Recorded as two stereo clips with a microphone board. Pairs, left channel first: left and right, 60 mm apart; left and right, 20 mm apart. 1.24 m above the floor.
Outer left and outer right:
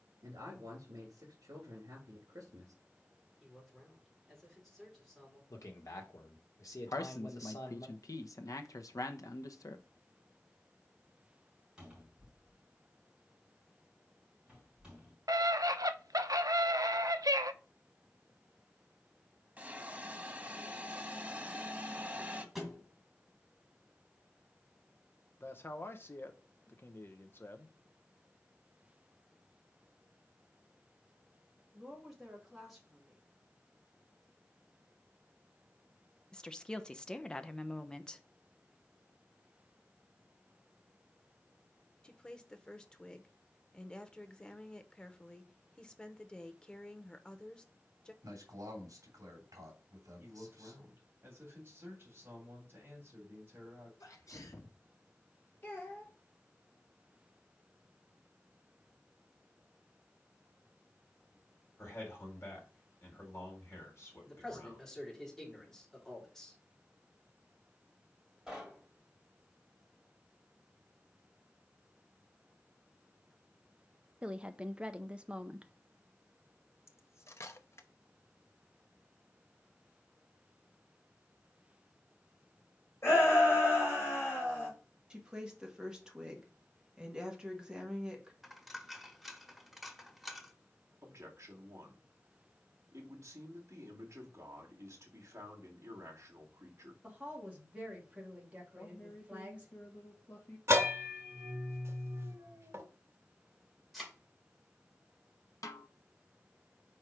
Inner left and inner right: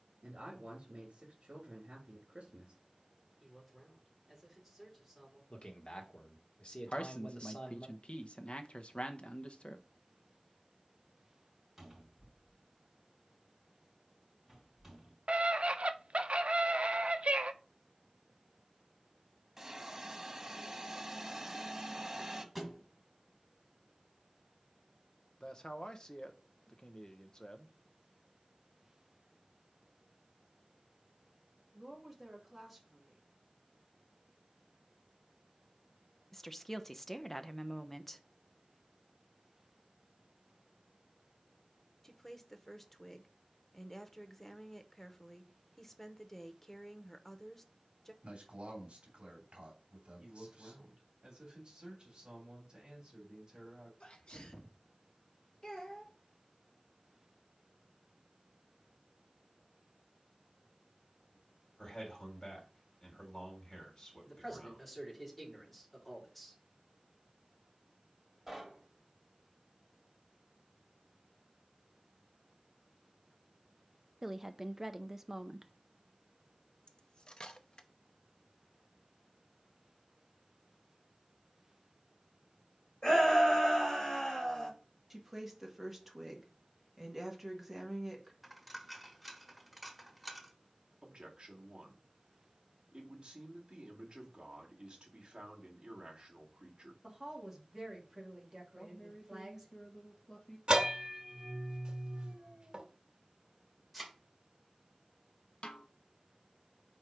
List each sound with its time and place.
0.2 s a man speaking: 75° right (ahead or behind), 2.5 m
3.4 s a man speaking: 5° left (ahead or behind), 3.5 m
5.5 s a man speaking: 65° left (ahead or behind), 1.5 m
6.9 s a man speaking: 70° left (ahead or behind), 0.8 m
11.8 s a cupboard door: 15° right (ahead or behind), 4.5 m
15.3 s a scream: 80° right, 0.7 m
19.6 s a hiss: 25° right (ahead or behind), 0.9 m
22.6 s a thud: centre (ahead or behind), 1.8 m
25.4 s a man speaking: 40° left (ahead or behind), 0.8 m
31.7 s a woman speaking: centre (ahead or behind), 2.5 m
36.3 s a woman speaking: 15° left (ahead or behind), 0.6 m
42.0 s a woman speaking: 15° left (ahead or behind), 0.7 m
48.2 s a man speaking: 75° right (ahead or behind), 2.5 m
50.2 s a man speaking: 35° right (ahead or behind), 3 m
54.0 s a sneeze: 65° left (ahead or behind), 1.3 m
55.6 s a child speaking: 35° left (ahead or behind), 2.5 m
61.8 s a man speaking: 45° left (ahead or behind), 3 m
64.2 s a man speaking: 5° left (ahead or behind), 3.5 m
68.5 s knocking: 10° right (ahead or behind), 4 m
74.2 s a woman speaking: 20° right (ahead or behind), 0.6 m
76.9 s cutlery clinking: 50° left (ahead or behind), 0.6 m
83.0 s a shout: 45° left (ahead or behind), 3 m
85.1 s a woman speaking: 10° right (ahead or behind), 1.4 m
88.4 s a dropped coin: centre (ahead or behind), 0.9 m
91.0 s a man speaking: 50° right (ahead or behind), 2 m
97.0 s a woman speaking: 20° right (ahead or behind), 2.5 m
98.7 s a woman speaking: 45° left (ahead or behind), 1.6 m
100.7 s a bell: 50° right (ahead or behind), 0.9 m
103.9 s a thud: centre (ahead or behind), 2 m
105.6 s a snare drum: 70° left (ahead or behind), 0.8 m